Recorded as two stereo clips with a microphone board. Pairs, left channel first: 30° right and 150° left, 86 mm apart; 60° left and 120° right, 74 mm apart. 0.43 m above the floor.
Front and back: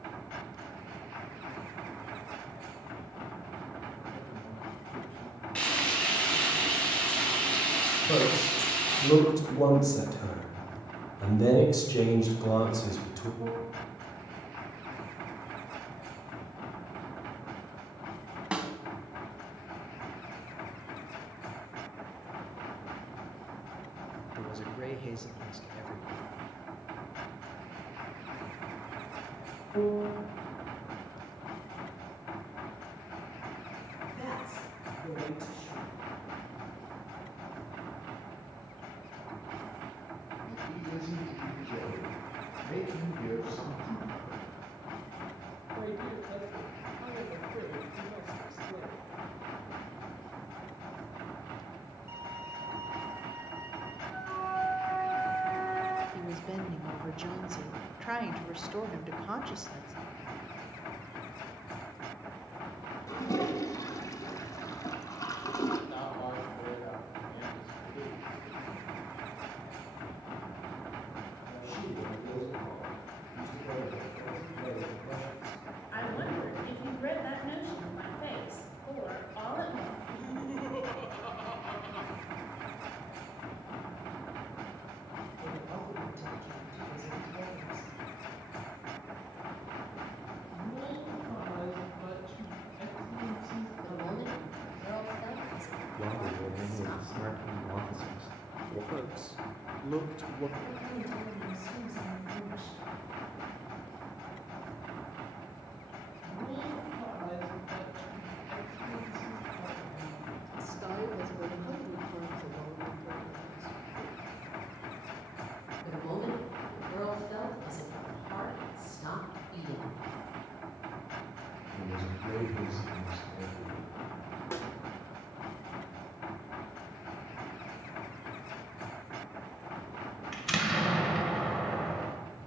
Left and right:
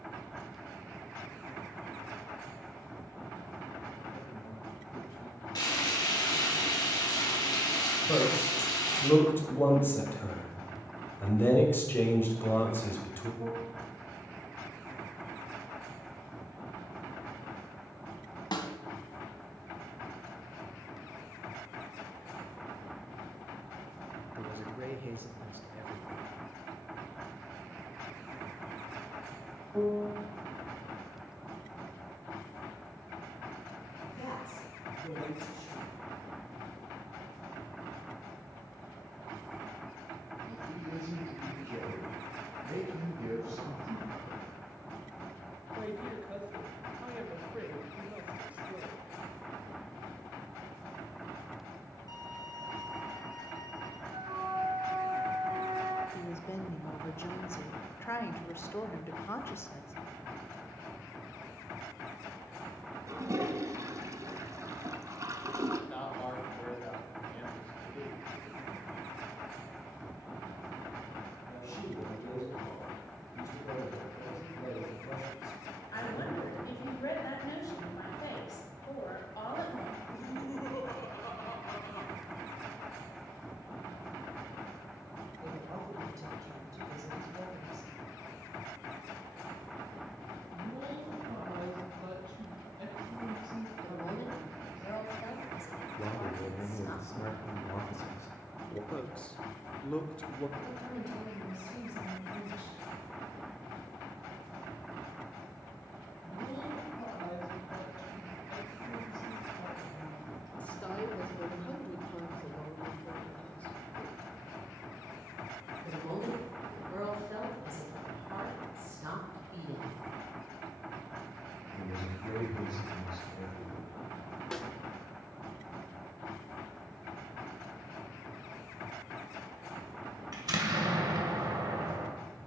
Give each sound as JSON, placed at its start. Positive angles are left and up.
{"t": 4.1, "sound": "a man speaking", "azimuth_deg": 45, "distance_m": 3.5}
{"t": 5.5, "sound": "frying", "azimuth_deg": 45, "distance_m": 3.0}
{"t": 8.1, "sound": "a man speaking", "azimuth_deg": 5, "distance_m": 2.0}
{"t": 13.4, "sound": "a piano", "azimuth_deg": -170, "distance_m": 1.0}
{"t": 18.5, "sound": "a snare drum", "azimuth_deg": 75, "distance_m": 1.1}
{"t": 24.4, "sound": "a man speaking", "azimuth_deg": -100, "distance_m": 0.9}
{"t": 29.7, "sound": "a piano", "azimuth_deg": -40, "distance_m": 1.4}
{"t": 34.0, "sound": "a man speaking", "azimuth_deg": 50, "distance_m": 5.5}
{"t": 40.5, "sound": "a man speaking", "azimuth_deg": -85, "distance_m": 4.0}
{"t": 45.7, "sound": "a woman speaking", "azimuth_deg": 170, "distance_m": 1.5}
{"t": 52.1, "sound": "a violin", "azimuth_deg": 90, "distance_m": 1.6}
{"t": 54.1, "sound": "a flute", "azimuth_deg": -120, "distance_m": 1.3}
{"t": 56.1, "sound": "a woman speaking", "azimuth_deg": 75, "distance_m": 0.9}
{"t": 63.1, "sound": "a toilet flushing", "azimuth_deg": -75, "distance_m": 0.7}
{"t": 65.9, "sound": "a man speaking", "azimuth_deg": -10, "distance_m": 2.5}
{"t": 71.5, "sound": "a man speaking", "azimuth_deg": 20, "distance_m": 3.5}
{"t": 75.9, "sound": "a woman speaking", "azimuth_deg": 30, "distance_m": 2.5}
{"t": 80.0, "sound": "laughter", "azimuth_deg": 45, "distance_m": 1.9}
{"t": 85.4, "sound": "a woman speaking", "azimuth_deg": -150, "distance_m": 1.9}
{"t": 90.5, "sound": "a woman speaking", "azimuth_deg": -115, "distance_m": 4.0}
{"t": 93.8, "sound": "a woman speaking", "azimuth_deg": 15, "distance_m": 2.0}
{"t": 96.0, "sound": "a man speaking", "azimuth_deg": 80, "distance_m": 1.0}
{"t": 98.9, "sound": "a man speaking", "azimuth_deg": 100, "distance_m": 0.8}
{"t": 100.6, "sound": "a woman speaking", "azimuth_deg": -150, "distance_m": 5.0}
{"t": 106.2, "sound": "a woman speaking", "azimuth_deg": 60, "distance_m": 3.5}
{"t": 110.6, "sound": "a woman speaking", "azimuth_deg": 120, "distance_m": 1.6}
{"t": 115.8, "sound": "a woman speaking", "azimuth_deg": -70, "distance_m": 4.5}
{"t": 121.7, "sound": "a man speaking", "azimuth_deg": 80, "distance_m": 6.0}
{"t": 124.5, "sound": "a snare drum", "azimuth_deg": -15, "distance_m": 0.8}
{"t": 130.3, "sound": "an explosion", "azimuth_deg": -120, "distance_m": 2.0}